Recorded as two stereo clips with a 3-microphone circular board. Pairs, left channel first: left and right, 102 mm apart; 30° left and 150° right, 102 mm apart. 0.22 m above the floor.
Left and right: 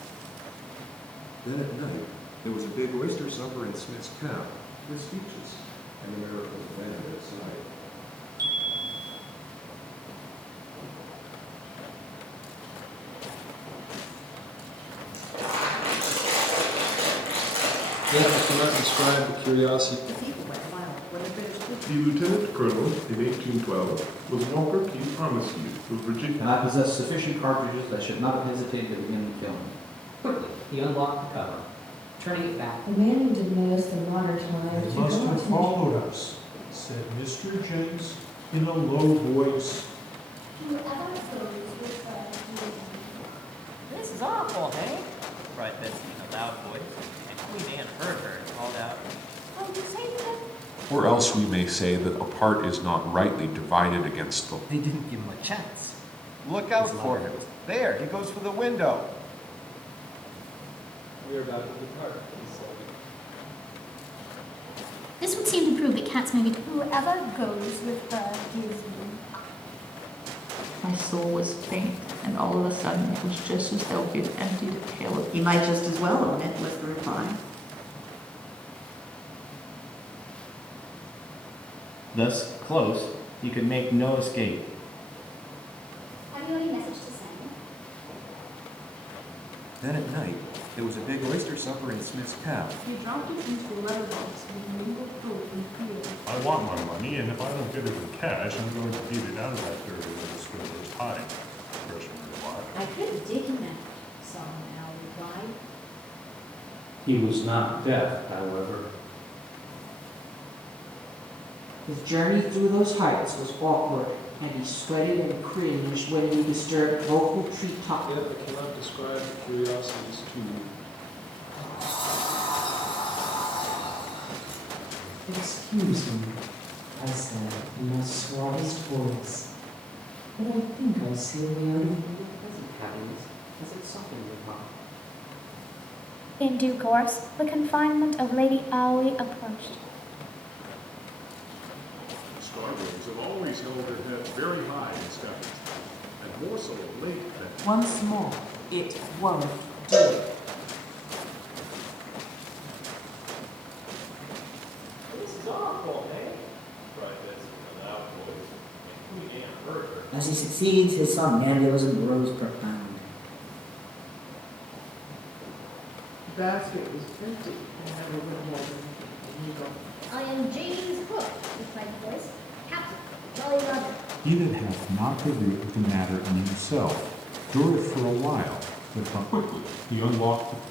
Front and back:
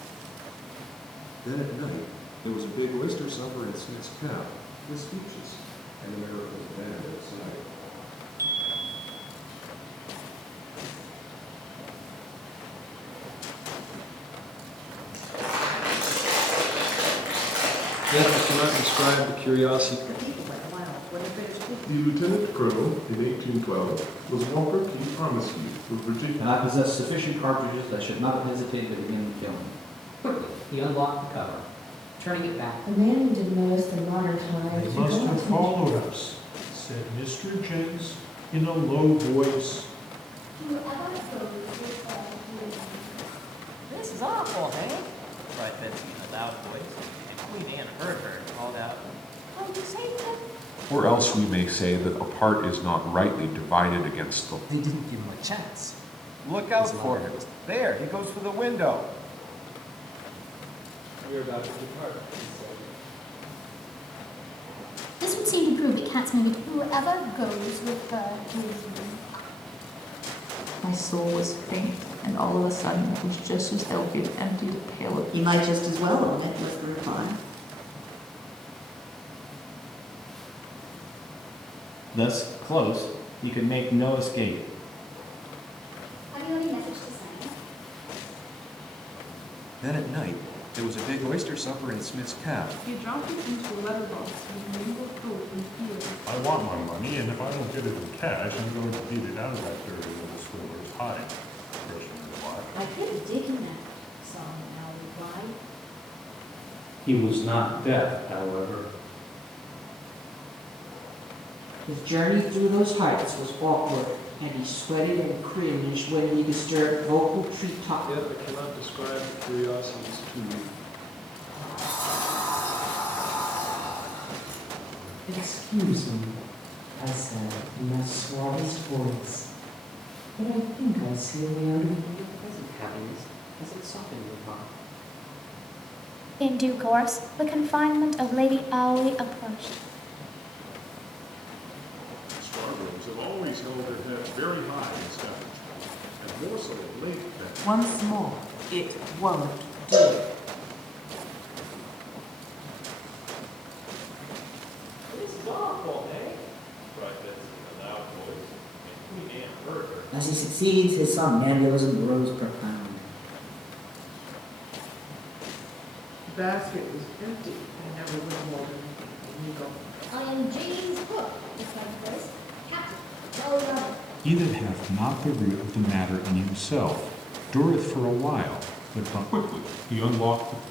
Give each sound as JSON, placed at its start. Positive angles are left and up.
{"t": 1.4, "sound": "a man speaking", "azimuth_deg": 70, "distance_m": 2.0}
{"t": 8.4, "sound": "a chime", "azimuth_deg": -110, "distance_m": 1.4}
{"t": 15.1, "sound": "crumpling", "azimuth_deg": -70, "distance_m": 4.5}
{"t": 18.1, "sound": "a man speaking", "azimuth_deg": -75, "distance_m": 1.6}
{"t": 20.1, "sound": "a woman speaking", "azimuth_deg": 150, "distance_m": 3.0}
{"t": 21.9, "sound": "a man speaking", "azimuth_deg": -15, "distance_m": 2.5}
{"t": 26.4, "sound": "a man speaking", "azimuth_deg": -130, "distance_m": 2.5}
{"t": 30.2, "sound": "a man speaking", "azimuth_deg": -30, "distance_m": 4.5}
{"t": 32.9, "sound": "a woman speaking", "azimuth_deg": -90, "distance_m": 4.5}
{"t": 34.7, "sound": "a man speaking", "azimuth_deg": 100, "distance_m": 1.8}
{"t": 40.6, "sound": "a woman speaking", "azimuth_deg": -45, "distance_m": 6.5}
{"t": 43.9, "sound": "a man speaking", "azimuth_deg": -135, "distance_m": 1.2}
{"t": 50.9, "sound": "a man speaking", "azimuth_deg": -5, "distance_m": 1.1}
{"t": 54.7, "sound": "a man speaking", "azimuth_deg": -150, "distance_m": 1.2}
{"t": 56.4, "sound": "a man speaking", "azimuth_deg": -155, "distance_m": 0.9}
{"t": 61.2, "sound": "a man speaking", "azimuth_deg": 145, "distance_m": 5.5}
{"t": 65.2, "sound": "a woman speaking", "azimuth_deg": 5, "distance_m": 1.4}
{"t": 66.7, "sound": "a woman speaking", "azimuth_deg": 40, "distance_m": 1.2}
{"t": 70.8, "sound": "a woman speaking", "azimuth_deg": -20, "distance_m": 1.5}
{"t": 75.3, "sound": "a woman speaking", "azimuth_deg": -165, "distance_m": 2.5}
{"t": 82.1, "sound": "a man speaking", "azimuth_deg": 30, "distance_m": 1.2}
{"t": 86.3, "sound": "a woman speaking", "azimuth_deg": -70, "distance_m": 6.5}
{"t": 89.8, "sound": "a man speaking", "azimuth_deg": -70, "distance_m": 1.2}
{"t": 92.9, "sound": "a woman speaking", "azimuth_deg": -45, "distance_m": 1.9}
{"t": 96.3, "sound": "a man speaking", "azimuth_deg": -10, "distance_m": 1.5}
{"t": 102.7, "sound": "a woman speaking", "azimuth_deg": 175, "distance_m": 4.0}
{"t": 107.1, "sound": "a man speaking", "azimuth_deg": -45, "distance_m": 5.0}
{"t": 111.9, "sound": "a woman speaking", "azimuth_deg": -130, "distance_m": 2.5}
{"t": 118.1, "sound": "a man speaking", "azimuth_deg": 105, "distance_m": 2.5}
{"t": 121.3, "sound": "a sliding door", "azimuth_deg": 95, "distance_m": 3.0}
{"t": 125.3, "sound": "a woman speaking", "azimuth_deg": -40, "distance_m": 5.5}
{"t": 132.0, "sound": "a man speaking", "azimuth_deg": -65, "distance_m": 4.5}
{"t": 136.4, "sound": "a woman speaking", "azimuth_deg": 130, "distance_m": 0.9}
{"t": 142.4, "sound": "a man speaking", "azimuth_deg": -125, "distance_m": 2.0}
{"t": 147.6, "sound": "a woman speaking", "azimuth_deg": 100, "distance_m": 1.3}
{"t": 149.9, "sound": "a cowbell", "azimuth_deg": 170, "distance_m": 3.5}
{"t": 155.1, "sound": "a man speaking", "azimuth_deg": -45, "distance_m": 4.5}
{"t": 160.1, "sound": "a man speaking", "azimuth_deg": -115, "distance_m": 3.5}
{"t": 166.3, "sound": "a woman speaking", "azimuth_deg": 125, "distance_m": 3.0}
{"t": 170.1, "sound": "a woman speaking", "azimuth_deg": -165, "distance_m": 3.5}
{"t": 174.2, "sound": "a man speaking", "azimuth_deg": -55, "distance_m": 1.3}
{"t": 179.3, "sound": "a man speaking", "azimuth_deg": 120, "distance_m": 1.7}